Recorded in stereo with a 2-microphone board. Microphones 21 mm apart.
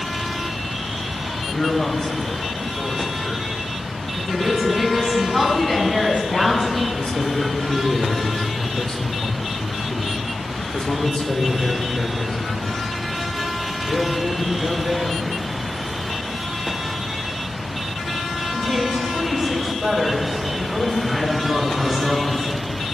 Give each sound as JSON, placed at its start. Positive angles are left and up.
{"t": 1.5, "sound": "a man speaking", "side_deg": 35, "distance_m": 2.0}
{"t": 4.2, "sound": "a woman speaking", "side_deg": 5, "distance_m": 3.5}
{"t": 7.0, "sound": "a man speaking", "side_deg": 45, "distance_m": 2.0}
{"t": 13.9, "sound": "a man speaking", "side_deg": -25, "distance_m": 1.8}
{"t": 18.5, "sound": "a woman speaking", "side_deg": -35, "distance_m": 3.5}
{"t": 21.0, "sound": "a woman speaking", "side_deg": 10, "distance_m": 4.5}